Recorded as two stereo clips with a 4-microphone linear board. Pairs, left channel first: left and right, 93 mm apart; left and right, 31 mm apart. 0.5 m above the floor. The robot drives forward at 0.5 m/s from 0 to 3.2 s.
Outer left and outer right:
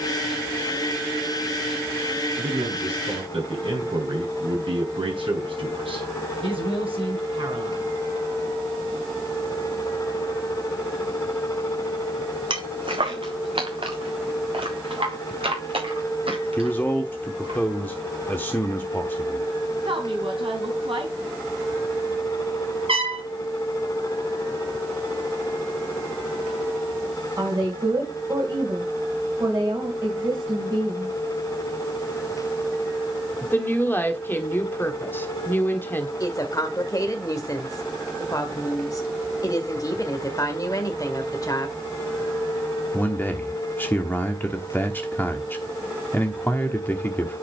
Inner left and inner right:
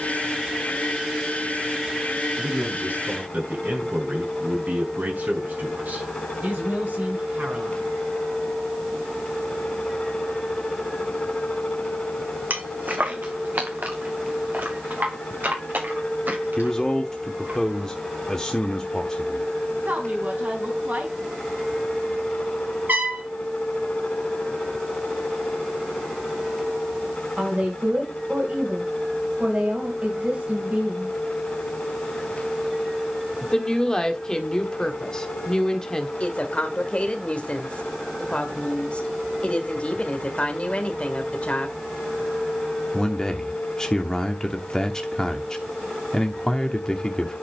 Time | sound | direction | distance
2.4 | a man speaking | 75° right (ahead or behind) | 5 m
6.4 | a man speaking | 80° right | 6 m
12.5 | footsteps | 60° right (ahead or behind) | 1.2 m
16.6 | a man speaking | 20° left (ahead or behind) | 0.9 m
19.9 | a woman speaking | 75° right (ahead or behind) | 4.5 m
22.9 | a trumpet | 85° right | 4.5 m
27.4 | a woman speaking | 50° right (ahead or behind) | 2.5 m
33.4 | a woman speaking | 25° left (ahead or behind) | 1.3 m
36.2 | a woman speaking | 40° left (ahead or behind) | 1.5 m
42.9 | a man speaking | 20° left (ahead or behind) | 1.1 m